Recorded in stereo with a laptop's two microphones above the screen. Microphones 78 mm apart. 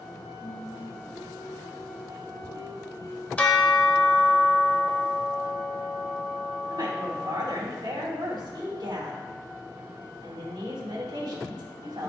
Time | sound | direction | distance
0.4 | singing | 60° left (ahead or behind) | 0.8 m
3.4 | a bell | 15° left (ahead or behind) | 0.9 m
6.7 | a woman speaking | 65° right (ahead or behind) | 1.9 m